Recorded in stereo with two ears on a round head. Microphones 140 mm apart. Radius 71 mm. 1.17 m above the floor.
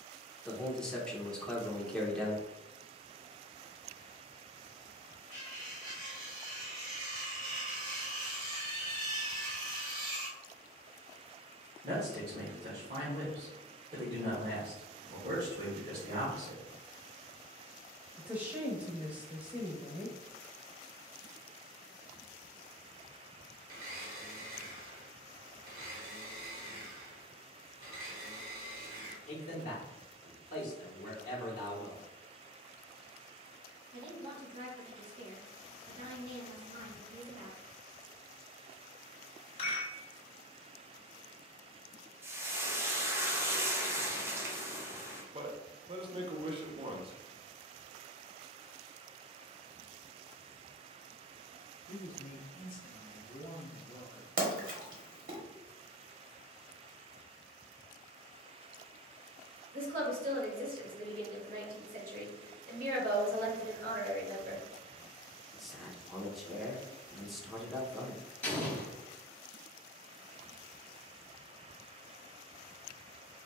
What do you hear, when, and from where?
0.5 s a man speaking: 5° left (ahead or behind), 0.8 m
5.3 s cutlery clinking: 35° right (ahead or behind), 1.9 m
11.8 s a man speaking: 35° right (ahead or behind), 1.1 m
18.2 s a woman speaking: 10° right (ahead or behind), 0.7 m
23.6 s a blender: 65° right (ahead or behind), 1.1 m
29.3 s a man speaking: 50° left (ahead or behind), 1.2 m
33.9 s a woman speaking: 35° right (ahead or behind), 1.7 m
39.6 s a rattle: 40° left (ahead or behind), 1.3 m
42.2 s frying: 15° right (ahead or behind), 0.6 m
45.3 s a man speaking: 30° right (ahead or behind), 0.6 m
51.9 s a man speaking: 50° left (ahead or behind), 0.7 m
54.4 s a splash: 65° right (ahead or behind), 1.0 m
59.7 s a woman speaking: 60° right (ahead or behind), 1.3 m
65.5 s a man speaking: centre (ahead or behind), 0.9 m
68.4 s an explosion: 10° left (ahead or behind), 0.7 m